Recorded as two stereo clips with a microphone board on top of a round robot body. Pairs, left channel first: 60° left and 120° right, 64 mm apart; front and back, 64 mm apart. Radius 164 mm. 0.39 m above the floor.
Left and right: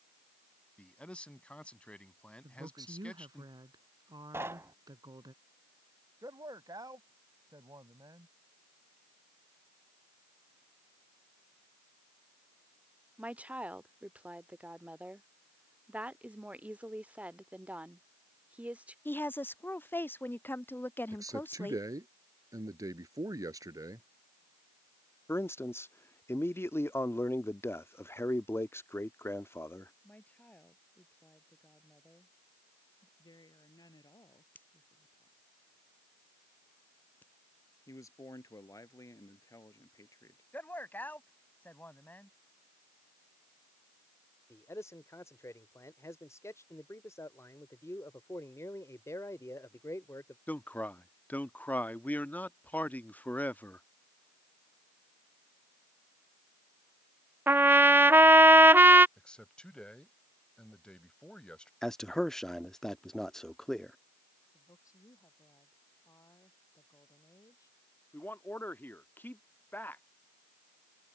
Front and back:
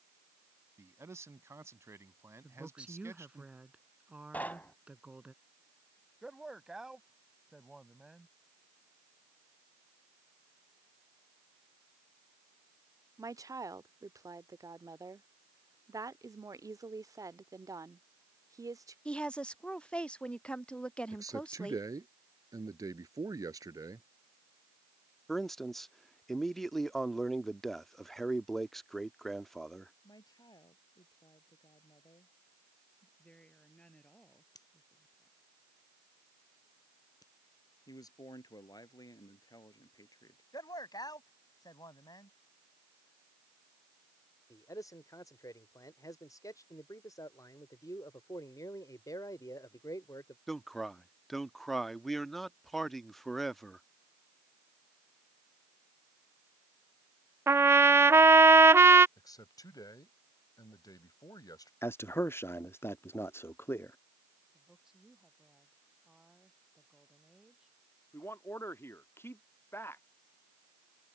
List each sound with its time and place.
0.8 s a man speaking: 135° left
2.4 s a woman speaking: 110° right
4.3 s knocking: 65° right
6.2 s a man speaking: 100° right
13.2 s a woman speaking: 175° left
19.1 s a woman speaking: 60° left
21.1 s a man speaking: 150° right
25.3 s a man speaking: 85° left
30.0 s a woman speaking: 5° right
33.2 s a woman speaking: 75° left
34.5 s a finger snap: 5° right
37.9 s a man speaking: 20° left
40.5 s a man speaking: straight ahead
44.5 s a man speaking: 20° left
50.5 s a man speaking: 85° left
57.5 s a trumpet: 160° right
59.2 s a man speaking: 15° right
61.8 s a man speaking: 20° right
64.5 s a woman speaking: 95° left
68.1 s a man speaking: 20° left